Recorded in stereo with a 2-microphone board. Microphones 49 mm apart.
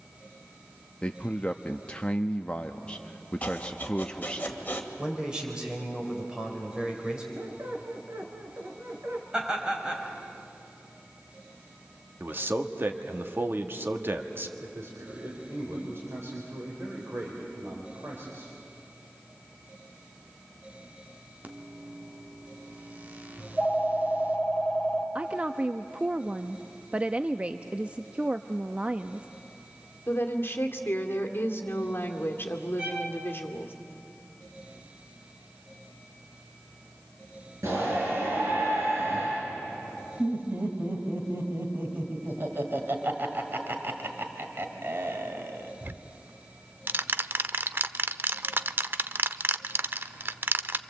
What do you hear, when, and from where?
1.0 s a man speaking: 20° left (ahead or behind), 0.6 m
3.4 s chopping: 35° left (ahead or behind), 2.5 m
5.0 s a man speaking: 20° right (ahead or behind), 3 m
7.3 s a squeak: 65° right (ahead or behind), 3 m
9.3 s laughter: 15° right (ahead or behind), 4 m
12.2 s a man speaking: 45° right (ahead or behind), 1.4 m
14.6 s a man speaking: 65° right (ahead or behind), 4 m
21.4 s a microwave: 40° right (ahead or behind), 1.4 m
23.4 s a phone ringing: 5° right (ahead or behind), 2.5 m
25.1 s a woman speaking: 25° right (ahead or behind), 0.5 m
30.1 s a woman speaking: 50° left (ahead or behind), 2 m
32.8 s a violin: 25° right (ahead or behind), 7 m
37.6 s a shout: 85° right, 9.5 m
40.2 s laughter: 50° right (ahead or behind), 3 m
45.8 s ticking: 50° right (ahead or behind), 0.5 m